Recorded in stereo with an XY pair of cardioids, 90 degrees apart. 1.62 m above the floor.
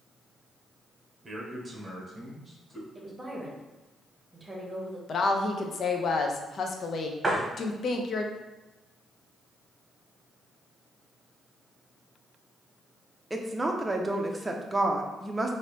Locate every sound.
1.2 s a man speaking: 25° right, 1.1 m; by 2.9 s 5° right, 2.5 m
3.0 s a woman speaking: 20° right, 1.4 m
5.1 s a woman speaking: 55° left, 0.6 m
7.2 s a door slam: 30° right, 1.3 m
13.3 s a woman speaking: 20° right, 0.7 m